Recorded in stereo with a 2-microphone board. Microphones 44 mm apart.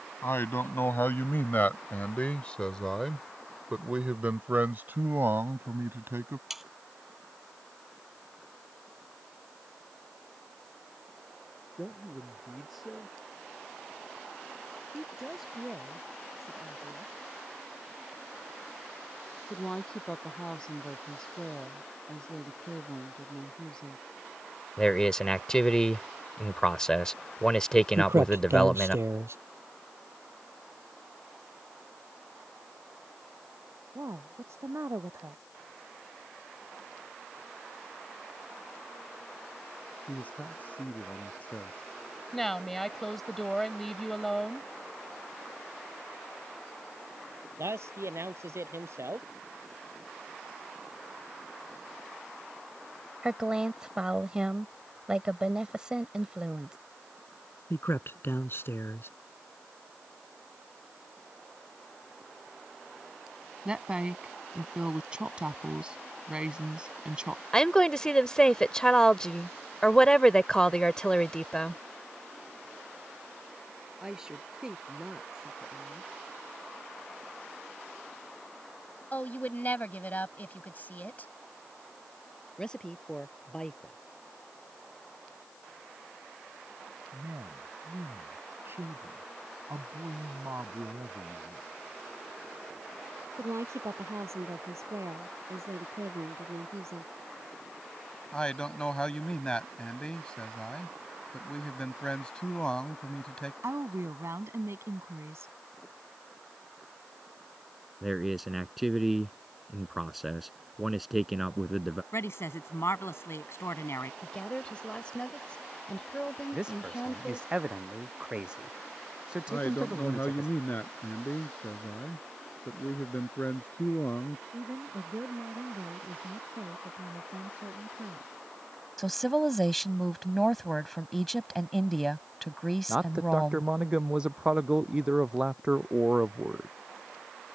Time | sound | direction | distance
0.2 | a man speaking | 60° left (ahead or behind) | ?
6.5 | sawing | 10° right (ahead or behind) | ?
11.8 | a man speaking | 5° right (ahead or behind) | ?
14.9 | a woman speaking | 5° right (ahead or behind) | ?
19.5 | a woman speaking | 15° left (ahead or behind) | ?
24.8 | a man speaking | 15° left (ahead or behind) | ?
28.0 | a man speaking | 70° right (ahead or behind) | ?
34.0 | a woman speaking | 70° right (ahead or behind) | ?
40.1 | a man speaking | 30° left (ahead or behind) | ?
42.3 | a woman speaking | 5° left (ahead or behind) | ?
47.6 | a man speaking | 70° right (ahead or behind) | ?
53.2 | a woman speaking | 15° right (ahead or behind) | ?
57.7 | a man speaking | 55° left (ahead or behind) | ?
63.6 | a woman speaking | 20° right (ahead or behind) | ?
67.5 | a woman speaking | 15° left (ahead or behind) | ?
74.0 | a woman speaking | 10° right (ahead or behind) | ?
79.1 | a woman speaking | 35° left (ahead or behind) | ?
82.6 | a man speaking | 15° left (ahead or behind) | ?
87.1 | a man speaking | 60° right (ahead or behind) | ?
93.4 | a woman speaking | 80° right | ?
98.3 | a man speaking | 20° left (ahead or behind) | ?
103.6 | a woman speaking | 70° right (ahead or behind) | ?
108.0 | a man speaking | 5° right (ahead or behind) | ?
112.1 | a woman speaking | 65° left (ahead or behind) | ?
114.2 | a woman speaking | 25° left (ahead or behind) | ?
116.5 | a man speaking | 20° right (ahead or behind) | ?
119.5 | a man speaking | 35° left (ahead or behind) | ?
124.5 | a woman speaking | 40° right (ahead or behind) | ?
129.0 | a woman speaking | 5° left (ahead or behind) | ?
132.9 | a man speaking | 20° right (ahead or behind) | ?